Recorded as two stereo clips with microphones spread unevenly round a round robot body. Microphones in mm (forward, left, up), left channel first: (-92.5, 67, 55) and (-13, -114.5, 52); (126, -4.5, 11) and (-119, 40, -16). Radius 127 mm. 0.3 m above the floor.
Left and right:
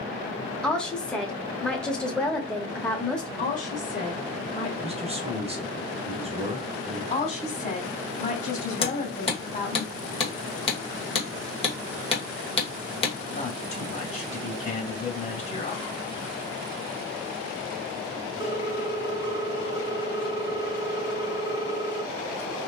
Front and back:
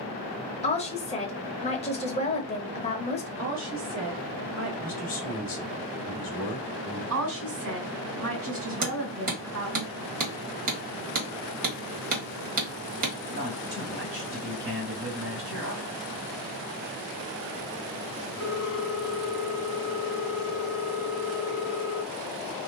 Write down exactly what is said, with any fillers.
All she said might just as well have been about most... All she said might... Mister Swainson, his work... All she said might just as well have been about... Not too much to be candid with, Master.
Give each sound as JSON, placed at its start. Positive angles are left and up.
{"t": 0.6, "sound": "a woman speaking", "azimuth_deg": 30, "distance_m": 0.9}
{"t": 3.4, "sound": "a woman speaking", "azimuth_deg": 145, "distance_m": 1.5}
{"t": 4.8, "sound": "a man speaking", "azimuth_deg": -50, "distance_m": 1.3}
{"t": 7.1, "sound": "a woman speaking", "azimuth_deg": 165, "distance_m": 2.0}
{"t": 8.8, "sound": "hammering", "azimuth_deg": 160, "distance_m": 1.4}
{"t": 13.3, "sound": "a man speaking", "azimuth_deg": 160, "distance_m": 2.0}
{"t": 18.4, "sound": "a ringtone", "azimuth_deg": -110, "distance_m": 0.8}